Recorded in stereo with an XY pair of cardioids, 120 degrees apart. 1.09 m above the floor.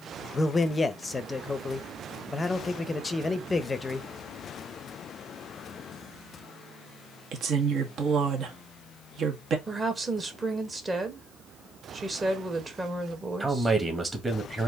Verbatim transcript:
We'll win yet, said Dick hopefully, but I don't think we can achieve any big victory. It's in your blood. Your be- Perhaps in the spring instead, she said with a tremor in the voice. How mighty must have been the parent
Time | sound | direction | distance
0.3 | a man speaking | 20° left | 0.7 m
7.3 | a woman speaking | 55° right | 1.6 m
9.7 | a woman speaking | 25° right | 1.5 m
13.4 | a man speaking | 15° right | 1.6 m